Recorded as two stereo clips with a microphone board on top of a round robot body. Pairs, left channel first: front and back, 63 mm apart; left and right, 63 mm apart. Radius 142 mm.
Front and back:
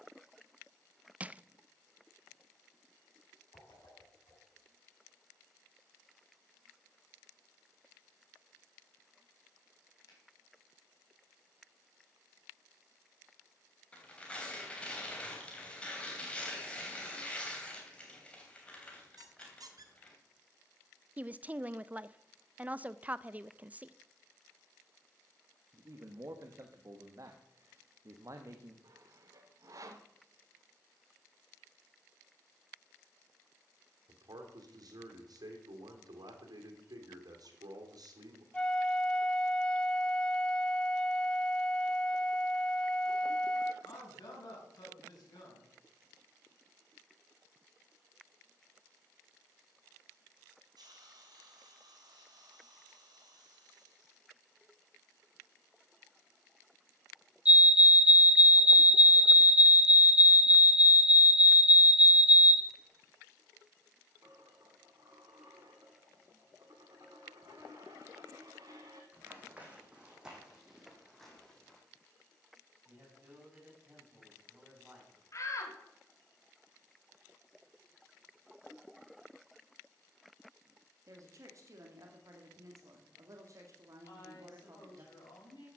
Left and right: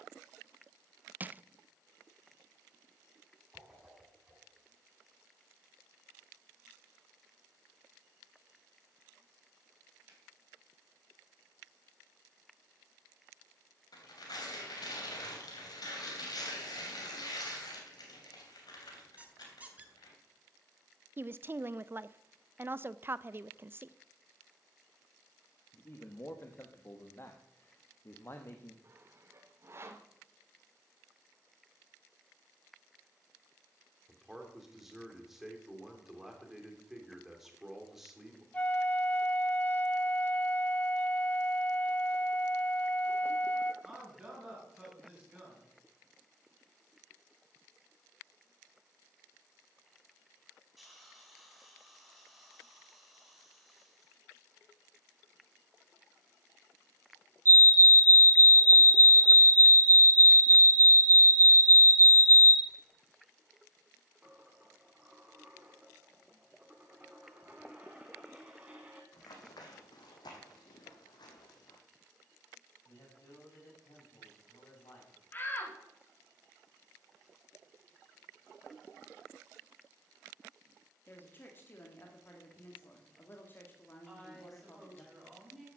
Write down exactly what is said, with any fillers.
He was tingling with life, and also top-heavy with conceit. Even more contemptible than that is my making... The park was deserted save for one dilapidated figure that sprawled asleep. I'm done up tucking this gun. There was a church, too, on the upper part of the peninsula. A little church belonging to the horticulture.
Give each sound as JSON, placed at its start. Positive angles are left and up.
{"t": 1.2, "sound": "crushing", "azimuth_deg": -130, "distance_m": 0.5}
{"t": 3.5, "sound": "a whoosh", "azimuth_deg": -10, "distance_m": 8.0}
{"t": 10.1, "sound": "a finger snap", "azimuth_deg": -30, "distance_m": 5.0}
{"t": 13.9, "sound": "tearing paper", "azimuth_deg": 75, "distance_m": 3.0}
{"t": 19.2, "sound": "a squeak", "azimuth_deg": -160, "distance_m": 1.3}
{"t": 21.2, "sound": "a woman speaking", "azimuth_deg": -125, "distance_m": 0.6}
{"t": 25.7, "sound": "a man speaking", "azimuth_deg": 145, "distance_m": 1.2}
{"t": 28.8, "sound": "sawing", "azimuth_deg": -140, "distance_m": 0.9}
{"t": 34.1, "sound": "a man speaking", "azimuth_deg": -175, "distance_m": 3.0}
{"t": 38.5, "sound": "a flute", "azimuth_deg": 55, "distance_m": 0.9}
{"t": 43.8, "sound": "a man speaking", "azimuth_deg": -15, "distance_m": 7.0}
{"t": 50.8, "sound": "a hiss", "azimuth_deg": 180, "distance_m": 3.5}
{"t": 57.5, "sound": "a fire alarm", "azimuth_deg": -110, "distance_m": 2.0}
{"t": 64.2, "sound": "a dropped coin", "azimuth_deg": -160, "distance_m": 0.6}
{"t": 69.1, "sound": "running footsteps", "azimuth_deg": 115, "distance_m": 3.0}
{"t": 72.8, "sound": "a man speaking", "azimuth_deg": 100, "distance_m": 7.0}
{"t": 75.3, "sound": "a shout", "azimuth_deg": 35, "distance_m": 2.5}
{"t": 81.1, "sound": "a woman speaking", "azimuth_deg": 145, "distance_m": 2.0}
{"t": 84.0, "sound": "a woman speaking", "azimuth_deg": 0, "distance_m": 6.0}